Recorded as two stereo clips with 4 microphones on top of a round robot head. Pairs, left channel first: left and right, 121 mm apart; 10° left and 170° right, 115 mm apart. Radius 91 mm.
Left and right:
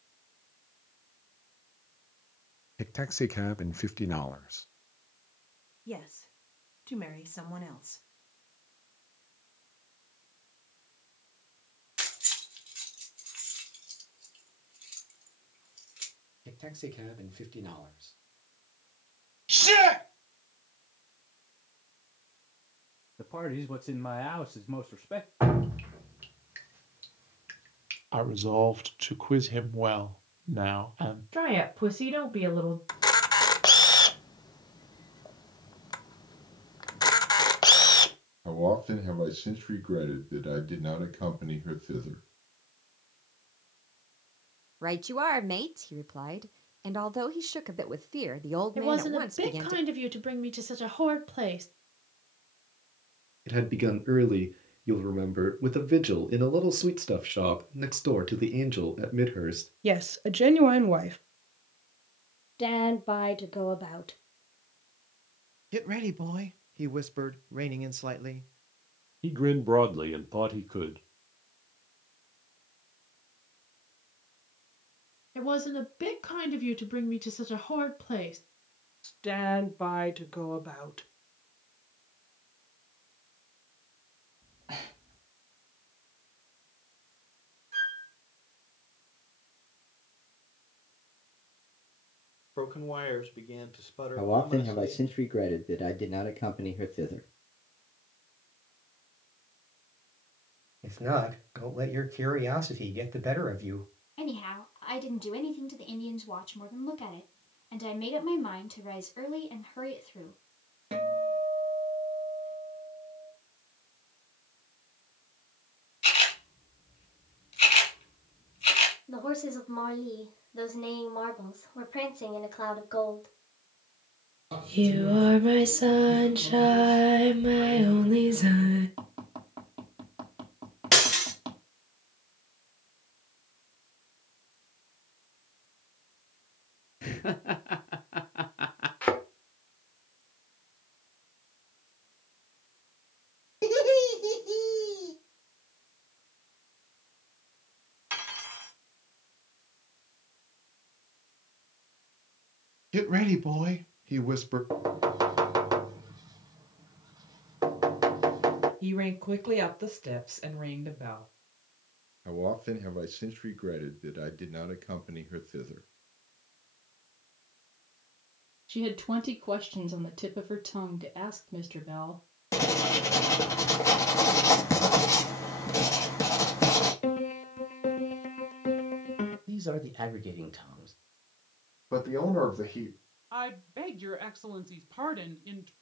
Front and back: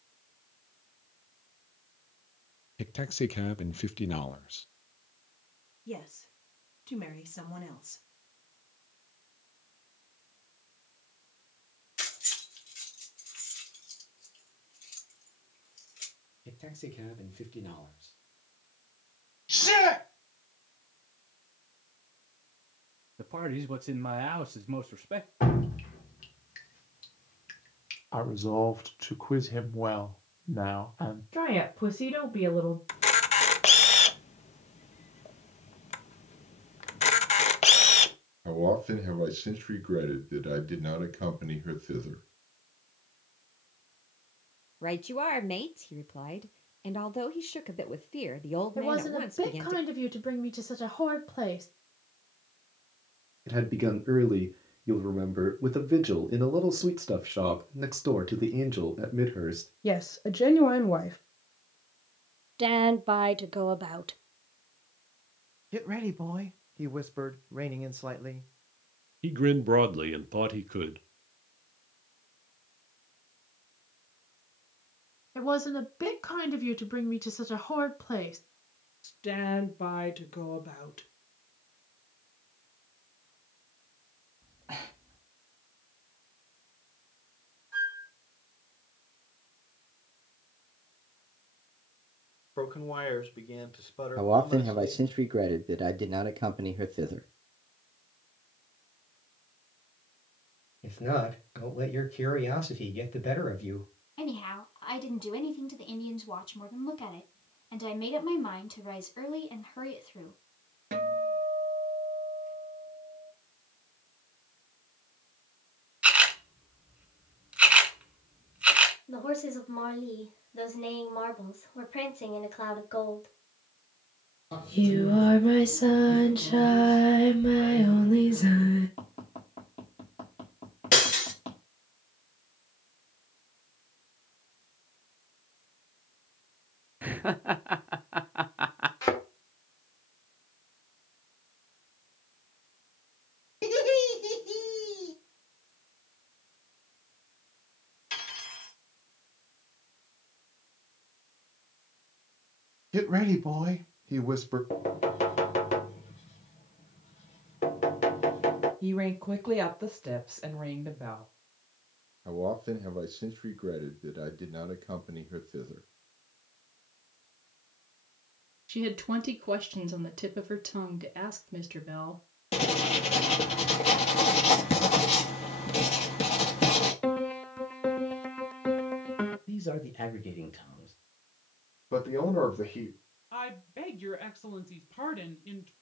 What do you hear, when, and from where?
2.8 s a man speaking: 25° left, 0.6 m
5.9 s a woman speaking: 15° left, 2.0 m
12.0 s keys jangling: 10° right, 3 m
16.4 s a man speaking: 40° right, 2 m
19.5 s a shout: 55° right, 1.7 m
23.2 s a man speaking: 170° left, 0.6 m
25.4 s dripping: 20° right, 1.7 m
28.1 s a woman speaking: 65° right, 0.8 m
31.3 s a woman speaking: 45° right, 1.7 m
32.9 s a camera shutter: 30° left, 0.6 m
38.5 s a man speaking: 150° right, 1.4 m
44.8 s a woman speaking: 40° right, 0.5 m
48.8 s a woman speaking: 60° right, 1.3 m
53.5 s a man speaking: 100° right, 1.2 m
59.8 s a woman speaking: 60° right, 0.7 m
62.6 s a woman speaking: 150° left, 0.6 m
65.7 s a man speaking: 95° right, 0.6 m
69.2 s a man speaking: 160° right, 0.6 m
75.3 s a woman speaking: 70° left, 1.5 m
79.0 s a woman speaking: 10° left, 1.5 m
84.4 s breathing: 115° right, 1.4 m
87.7 s a flute: 70° right, 2.5 m
92.6 s a man speaking: 50° left, 1.6 m
94.2 s a man speaking: 140° left, 0.6 m
100.8 s a man speaking: 25° right, 2.5 m
104.2 s a woman speaking: 50° left, 2.5 m
110.9 s a guitar: 145° right, 0.9 m
116.0 s a camera shutter: 115° left, 1.5 m
119.1 s a woman speaking: 40° left, 2.5 m
124.5 s singing: 50° right, 1.8 m
129.0 s tapping: 45° right, 2 m
130.9 s breaking glass: straight ahead, 3.5 m
137.0 s laughter: 110° left, 0.7 m
139.0 s a thud: 25° left, 1.2 m
143.6 s laughter: 25° left, 1.8 m
148.1 s cutlery clinking: 15° right, 3 m
152.9 s a man speaking: 105° right, 1.1 m
154.7 s knocking: 30° right, 1.0 m
158.8 s a woman speaking: 90° right, 2.0 m
162.2 s a man speaking: 110° right, 0.9 m
168.7 s a woman speaking: 150° right, 1.1 m
172.5 s writing: 30° left, 1.3 m
177.0 s a piano: 90° left, 0.7 m
179.5 s a man speaking: 35° right, 1.6 m
181.9 s a man speaking: 30° left, 2 m
183.3 s a woman speaking: 35° right, 1.4 m